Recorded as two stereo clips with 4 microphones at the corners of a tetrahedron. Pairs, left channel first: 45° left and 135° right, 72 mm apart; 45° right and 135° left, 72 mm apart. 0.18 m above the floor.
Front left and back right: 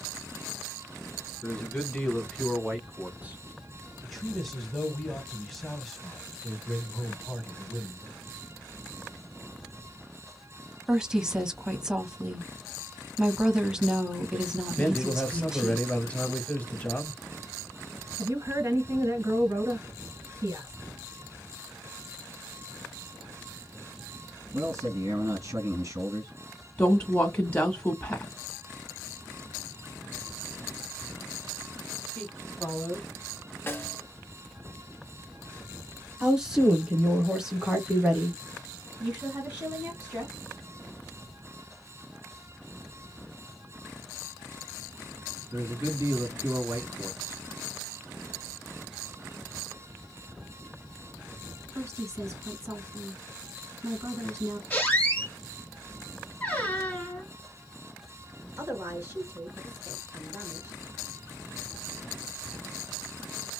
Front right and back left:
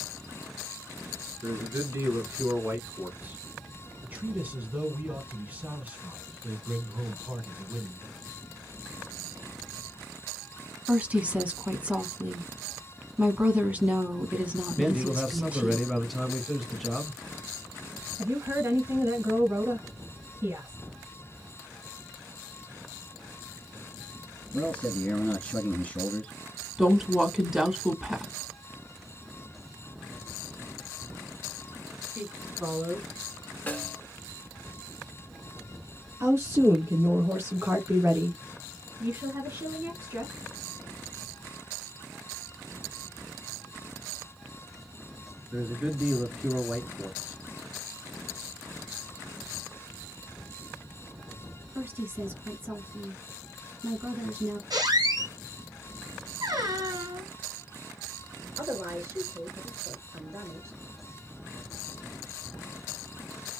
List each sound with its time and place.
1.4 s a man speaking: 110° left, 1.9 m; by 3.4 s straight behind, 1.5 m
4.0 s a man speaking: 125° left, 1.6 m
10.9 s a woman speaking: 155° left, 1.0 m
14.8 s a man speaking: 45° left, 1.1 m
18.2 s a woman speaking: 175° left, 2.5 m
24.5 s a man speaking: 110° right, 2.5 m
26.8 s a woman speaking: 65° left, 1.0 m
32.1 s a woman speaking: 120° left, 1.1 m
33.7 s a snare drum: 5° left, 0.8 m
36.2 s a woman speaking: 150° left, 1.5 m
39.0 s a woman speaking: 165° left, 1.7 m
45.5 s a man speaking: 165° right, 2.5 m
51.8 s a woman speaking: 175° right, 2.5 m
54.7 s a squeak: 115° left, 1.5 m
58.6 s a woman speaking: straight behind, 2.5 m